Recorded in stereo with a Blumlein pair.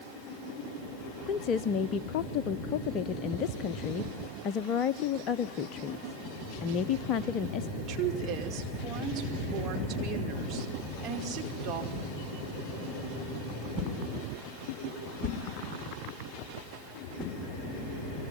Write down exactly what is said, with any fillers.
Quinces may be profitably cultivated in this country as a variety with other fruit trees, and may be planted in... Es- the truth is, Florence was born to be a nurse and a sick doll.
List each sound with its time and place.
1.3 s a woman speaking: 35° left, 0.8 m
7.8 s a woman speaking: 30° right, 5 m
11.9 s a whoosh: 20° left, 3.5 m